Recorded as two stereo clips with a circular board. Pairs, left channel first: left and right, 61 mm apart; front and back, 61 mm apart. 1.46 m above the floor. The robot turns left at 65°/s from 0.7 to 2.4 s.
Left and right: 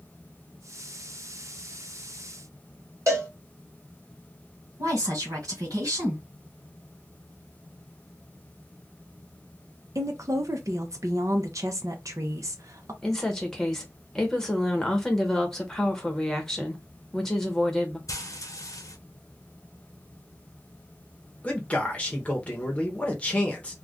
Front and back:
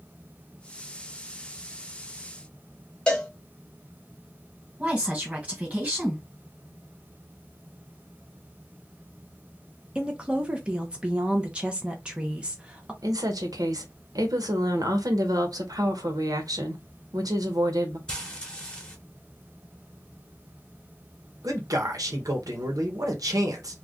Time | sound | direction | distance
3.1 | a cowbell | 75° right | 1.1 m
4.8 | a woman speaking | 110° right | 1.5 m
9.9 | a woman speaking | 110° right | 0.6 m
13.0 | a woman speaking | 170° left | 1.0 m
18.1 | frying | 75° left | 0.8 m
21.4 | a man speaking | 160° left | 0.8 m